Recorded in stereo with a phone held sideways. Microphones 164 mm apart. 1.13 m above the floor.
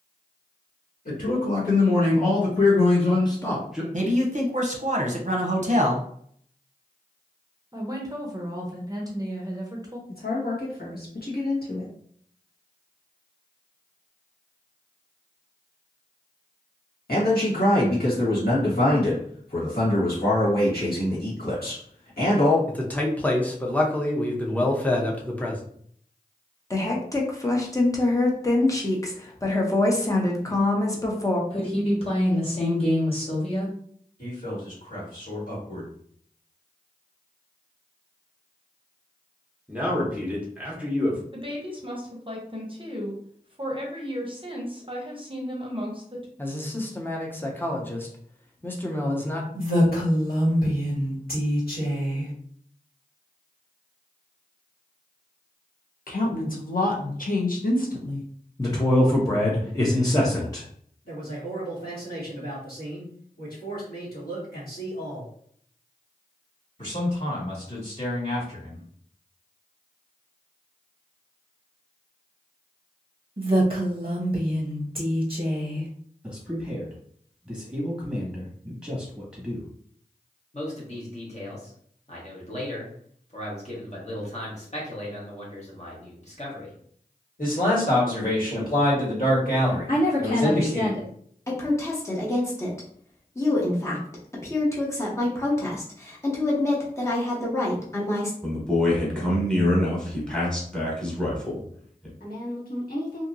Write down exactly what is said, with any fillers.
At two o'clock in the morning, all the queer goings on stop. Ju- Maybe you think we're squatters that run a hotel. I went over all that Antonia had ever told. It's hard work at first, but you get into it. And then she cried because there was none to find him, for the thunder was far away chasing the eclipse. And all It's a tight place, but luckily we've been well fed up to the present. The hectic flushed into her thin cheeks, but her voice sounded calm as before. Could he be playing the same game with Sylvia? He felt his craft soar upward. Now repeat it after you have. The babies must have liked them too, for every year since I have seen them amongst the. T- As a systematic psychologist, Mister Mill is not the Colombian D J. Countenance of Lawton changed instantly. The toil for bread is incessant. There was a horrible fascination about the scene, which forced me to look and see all. For some time I stood staring after him. The Colombian D J. Thus prepared, this able commander knew just what to do. Most of these details I noted later, for I was given but little time to speculate on the wonders of my new discovery. This last observation applied to the Dark Gallery. I never can understand it. I protested against it. You, in fact, appeared to accept my protest and to admit that I had the right on my... When the boy had come near enough, he passed back his rifle. A man looking anything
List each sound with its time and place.
1.1 s a man speaking: 60° left (ahead or behind), 1.8 m; by 3.8 s 10° right (ahead or behind), 0.5 m
3.9 s a man speaking: 50° right (ahead or behind), 0.6 m
7.7 s a woman speaking: 25° right (ahead or behind), 0.6 m
10.1 s a woman speaking: 80° left, 1.2 m
17.1 s a man speaking: 75° left (ahead or behind), 1.8 m
22.7 s a man speaking: 10° left (ahead or behind), 0.6 m
26.7 s a woman speaking: 20° left (ahead or behind), 0.7 m
31.5 s a woman speaking: 40° left (ahead or behind), 1.5 m
34.2 s a man speaking: 55° left (ahead or behind), 1.8 m
39.7 s a man speaking: 10° right (ahead or behind), 0.8 m
41.3 s a woman speaking: 35° right (ahead or behind), 0.7 m
46.4 s a man speaking: 15° left (ahead or behind), 0.6 m
49.5 s a woman speaking: 70° left (ahead or behind), 1.7 m
56.1 s a woman speaking: 65° left (ahead or behind), 0.8 m
58.6 s a man speaking: 25° left (ahead or behind), 0.6 m
61.0 s a man speaking: 70° left (ahead or behind), 1.6 m
66.8 s a man speaking: 60° left (ahead or behind), 2.0 m
73.4 s a woman speaking: 40° right (ahead or behind), 0.6 m
76.2 s a man speaking: 5° right (ahead or behind), 1.3 m
80.5 s a man speaking: 45° left (ahead or behind), 1.2 m
87.4 s a man speaking: 65° left (ahead or behind), 1.8 m
89.9 s a woman speaking: 70° left (ahead or behind), 1.3 m
91.5 s a woman speaking: 20° left (ahead or behind), 0.9 m
98.4 s a man speaking: 5° left (ahead or behind), 1.2 m
102.2 s a woman speaking: 70° left (ahead or behind), 1.5 m